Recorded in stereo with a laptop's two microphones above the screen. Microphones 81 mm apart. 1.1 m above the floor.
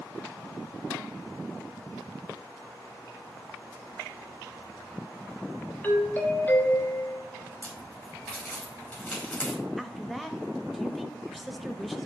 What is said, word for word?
After that, do you think your sister wishes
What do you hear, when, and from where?
5.8 s a doorbell: 20° left (ahead or behind), 1.2 m
7.6 s a crack: 15° left (ahead or behind), 4 m
9.8 s a woman speaking: centre (ahead or behind), 1.3 m